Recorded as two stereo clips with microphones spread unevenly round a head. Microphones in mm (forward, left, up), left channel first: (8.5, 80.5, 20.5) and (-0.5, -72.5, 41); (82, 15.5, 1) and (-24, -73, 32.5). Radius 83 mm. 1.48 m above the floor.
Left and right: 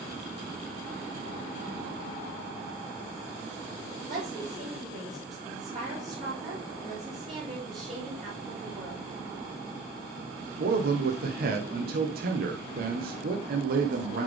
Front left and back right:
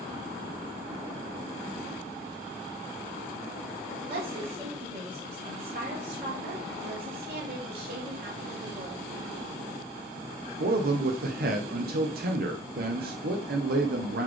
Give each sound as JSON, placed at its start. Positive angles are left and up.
{"t": 4.1, "sound": "a woman speaking", "azimuth_deg": -145, "distance_m": 3.0}
{"t": 10.6, "sound": "a man speaking", "azimuth_deg": -125, "distance_m": 1.0}